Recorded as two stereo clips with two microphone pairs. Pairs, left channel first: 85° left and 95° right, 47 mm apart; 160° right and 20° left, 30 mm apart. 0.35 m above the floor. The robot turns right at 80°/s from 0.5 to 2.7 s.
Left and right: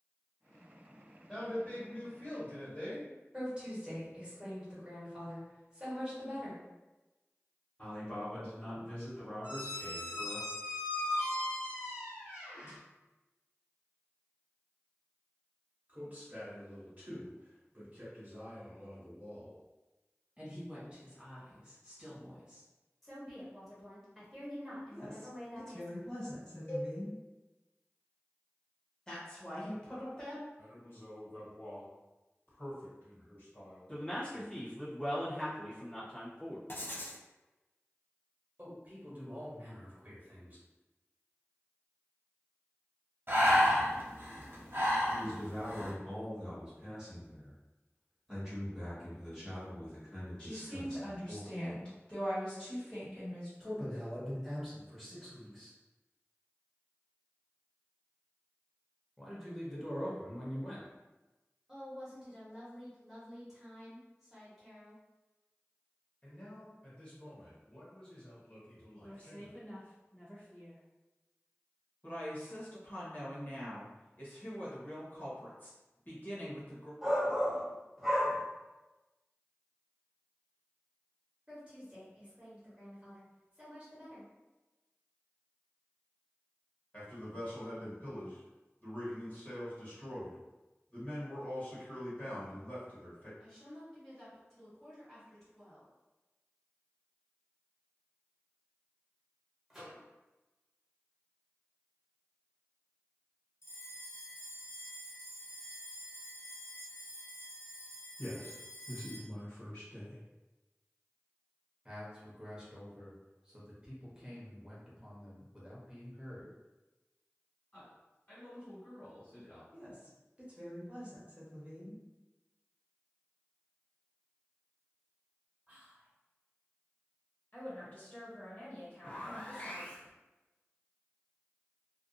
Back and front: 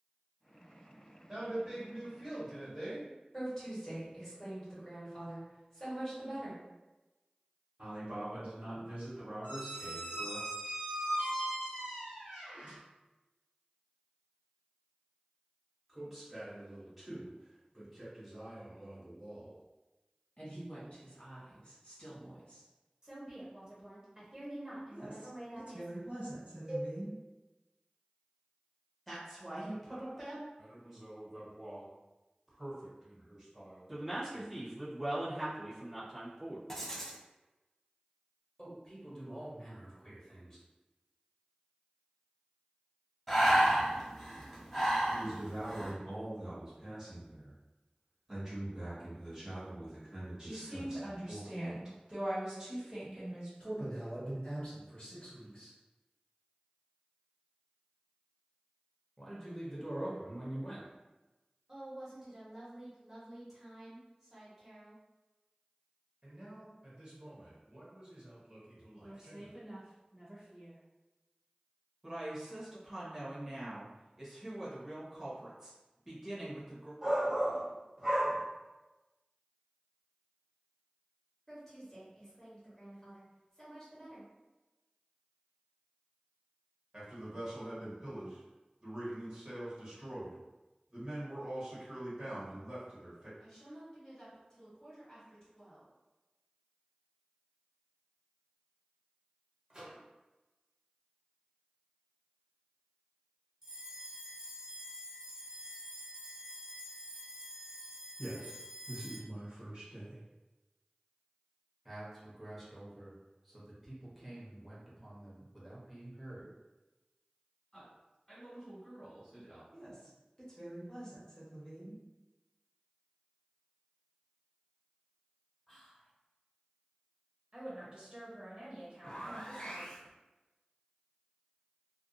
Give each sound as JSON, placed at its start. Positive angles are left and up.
{"t": 1.3, "sound": "a woman speaking", "azimuth_deg": 10, "distance_m": 1.7}
{"t": 3.3, "sound": "a woman speaking", "azimuth_deg": -130, "distance_m": 1.4}
{"t": 7.8, "sound": "a man speaking", "azimuth_deg": 20, "distance_m": 1.4}
{"t": 9.4, "sound": "a squeak", "azimuth_deg": 70, "distance_m": 1.5}
{"t": 15.9, "sound": "a man speaking", "azimuth_deg": -75, "distance_m": 1.1}
{"t": 20.4, "sound": "a woman speaking", "azimuth_deg": -160, "distance_m": 1.3}
{"t": 23.0, "sound": "a woman speaking", "azimuth_deg": -5, "distance_m": 1.1}
{"t": 24.9, "sound": "a woman speaking", "azimuth_deg": 10, "distance_m": 1.8}
{"t": 26.7, "sound": "a cowbell", "azimuth_deg": 80, "distance_m": 1.9}
{"t": 29.1, "sound": "a woman speaking", "azimuth_deg": 130, "distance_m": 0.9}
{"t": 30.6, "sound": "a man speaking", "azimuth_deg": 90, "distance_m": 1.8}
{"t": 33.9, "sound": "a man speaking", "azimuth_deg": 85, "distance_m": 1.1}
{"t": 36.7, "sound": "writing", "azimuth_deg": 125, "distance_m": 0.5}
{"t": 38.6, "sound": "a man speaking", "azimuth_deg": -115, "distance_m": 1.1}
{"t": 43.3, "sound": "breathing", "azimuth_deg": -70, "distance_m": 0.9}
{"t": 45.1, "sound": "a man speaking", "azimuth_deg": -35, "distance_m": 1.5}
{"t": 50.4, "sound": "a woman speaking", "azimuth_deg": 45, "distance_m": 1.4}
{"t": 53.6, "sound": "a man speaking", "azimuth_deg": 175, "distance_m": 1.6}
{"t": 59.2, "sound": "a man speaking", "azimuth_deg": 160, "distance_m": 0.8}
{"t": 61.7, "sound": "a woman speaking", "azimuth_deg": -35, "distance_m": 1.1}
{"t": 66.2, "sound": "a man speaking", "azimuth_deg": 35, "distance_m": 0.9}
{"t": 69.0, "sound": "a woman speaking", "azimuth_deg": 70, "distance_m": 1.1}
{"t": 72.0, "sound": "a woman speaking", "azimuth_deg": 85, "distance_m": 1.0}
{"t": 77.0, "sound": "a shout", "azimuth_deg": -15, "distance_m": 0.8}
{"t": 81.5, "sound": "a woman speaking", "azimuth_deg": -110, "distance_m": 1.1}
{"t": 86.9, "sound": "a man speaking", "azimuth_deg": 60, "distance_m": 1.3}
{"t": 93.4, "sound": "a woman speaking", "azimuth_deg": 150, "distance_m": 1.8}
{"t": 99.7, "sound": "a microwave", "azimuth_deg": -10, "distance_m": 0.8}
{"t": 103.6, "sound": "a bell", "azimuth_deg": 95, "distance_m": 1.6}
{"t": 108.2, "sound": "a man speaking", "azimuth_deg": 55, "distance_m": 0.9}
{"t": 111.8, "sound": "a man speaking", "azimuth_deg": -60, "distance_m": 0.8}
{"t": 117.7, "sound": "a man speaking", "azimuth_deg": 125, "distance_m": 1.8}
{"t": 119.7, "sound": "a woman speaking", "azimuth_deg": -120, "distance_m": 1.0}
{"t": 125.7, "sound": "whispering", "azimuth_deg": -80, "distance_m": 1.6}
{"t": 127.5, "sound": "a woman speaking", "azimuth_deg": 55, "distance_m": 1.1}
{"t": 129.0, "sound": "a zipper", "azimuth_deg": 140, "distance_m": 0.6}